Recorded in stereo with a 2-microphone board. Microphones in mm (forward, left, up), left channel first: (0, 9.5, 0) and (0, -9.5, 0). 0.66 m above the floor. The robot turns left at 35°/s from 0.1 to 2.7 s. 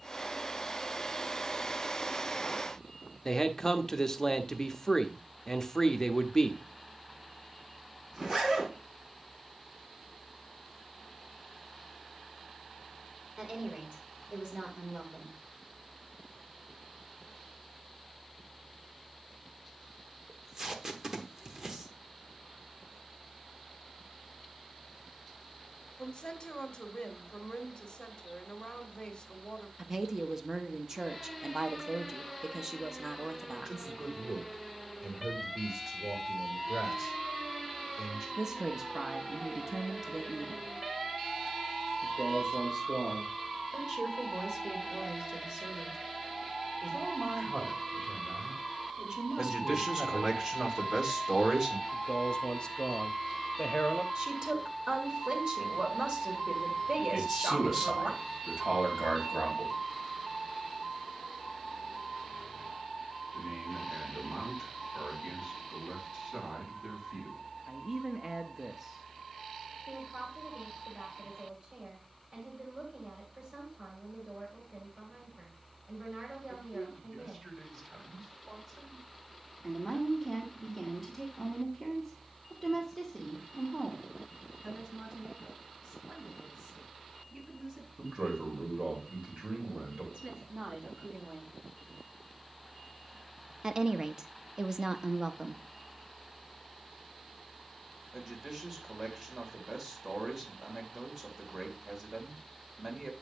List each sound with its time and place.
3.2 s a man speaking: 25° left (ahead or behind), 0.6 m
8.1 s a zipper: 25° right (ahead or behind), 5 m
13.4 s a woman speaking: 45° right (ahead or behind), 2.5 m
20.3 s tape being pulled: 25° right (ahead or behind), 1.0 m
26.0 s a woman speaking: 60° left (ahead or behind), 1.3 m
29.8 s a woman speaking: 20° right (ahead or behind), 0.7 m
33.6 s a man speaking: 45° right (ahead or behind), 2 m
38.4 s a woman speaking: 25° right (ahead or behind), 0.6 m
42.0 s a man speaking: 25° right (ahead or behind), 2 m
43.7 s a woman speaking: 35° right (ahead or behind), 3 m
46.8 s a man speaking: 60° right (ahead or behind), 2 m
49.4 s a man speaking: 30° right (ahead or behind), 1.6 m
51.9 s a man speaking: 50° left (ahead or behind), 0.8 m
54.1 s a woman speaking: 70° right (ahead or behind), 2 m
57.1 s a man speaking: 15° right (ahead or behind), 3.5 m
63.3 s a man speaking: 40° right (ahead or behind), 4.5 m
67.7 s a man speaking: 15° right (ahead or behind), 0.6 m
69.9 s a woman speaking: 60° right (ahead or behind), 2.5 m
76.5 s a man speaking: 5° right (ahead or behind), 3 m
79.6 s a woman speaking: 5° right (ahead or behind), 1.5 m
84.6 s a woman speaking: 40° right (ahead or behind), 4 m
88.0 s a man speaking: 70° right (ahead or behind), 3 m
90.1 s a woman speaking: 80° right, 3 m
93.6 s a woman speaking: 35° right (ahead or behind), 0.5 m
98.1 s a man speaking: 15° right (ahead or behind), 2.5 m